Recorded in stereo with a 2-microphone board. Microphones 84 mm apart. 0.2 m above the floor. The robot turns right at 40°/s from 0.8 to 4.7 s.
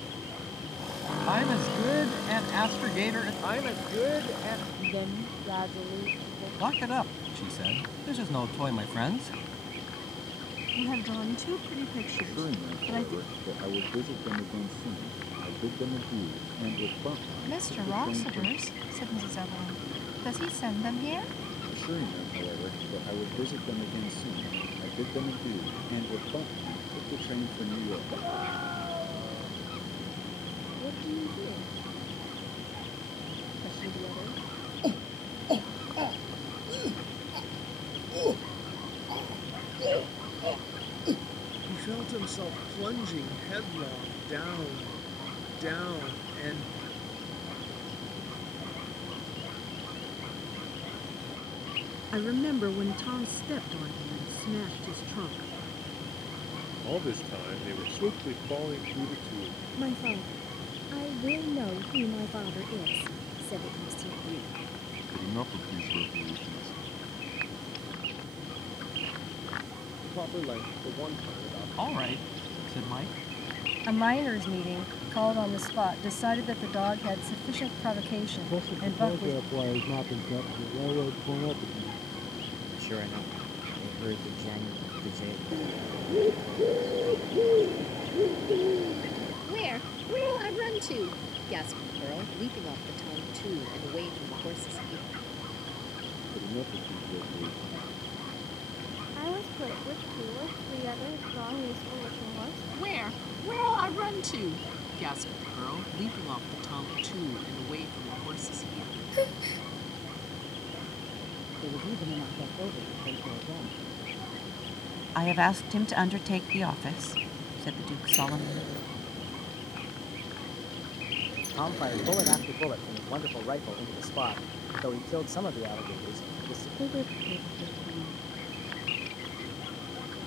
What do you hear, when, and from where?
1.3 s a woman speaking: 30° right (ahead or behind); by 3.3 s 10° right (ahead or behind)
3.4 s a woman speaking: 165° left; by 4.7 s 145° right
4.8 s a woman speaking: 65° right (ahead or behind)
6.6 s a man speaking: 5° left (ahead or behind)
10.8 s a woman speaking: 30° left (ahead or behind)
12.2 s a man speaking: 80° right
17.5 s a woman speaking: 10° left (ahead or behind)
21.7 s a man speaking: 65° left (ahead or behind)
28.1 s a scream: 65° right (ahead or behind)
30.8 s a woman speaking: 65° left (ahead or behind)
34.8 s a shout: 70° right (ahead or behind)
41.7 s a woman speaking: centre (ahead or behind)
52.1 s a woman speaking: 20° right (ahead or behind)
56.8 s a man speaking: 15° right (ahead or behind)
59.8 s a woman speaking: 5° right (ahead or behind)
65.1 s a man speaking: 15° left (ahead or behind)
70.0 s a man speaking: 15° left (ahead or behind)
71.8 s a woman speaking: 5° left (ahead or behind)
73.9 s a woman speaking: centre (ahead or behind)
78.3 s a man speaking: 45° left (ahead or behind)
82.7 s a man speaking: 40° right (ahead or behind)
85.5 s a bird: 45° right (ahead or behind)
89.5 s a woman speaking: 10° right (ahead or behind)
96.3 s a man speaking: 60° left (ahead or behind)
99.2 s a woman speaking: 40° right (ahead or behind)
102.7 s a woman speaking: 5° right (ahead or behind)
109.1 s a gasp: 60° left (ahead or behind)
111.6 s a man speaking: 30° right (ahead or behind)
115.2 s a woman speaking: centre (ahead or behind)
118.1 s a sliding door: 50° left (ahead or behind)
121.5 s a man speaking: 50° left (ahead or behind)
126.8 s a woman speaking: centre (ahead or behind)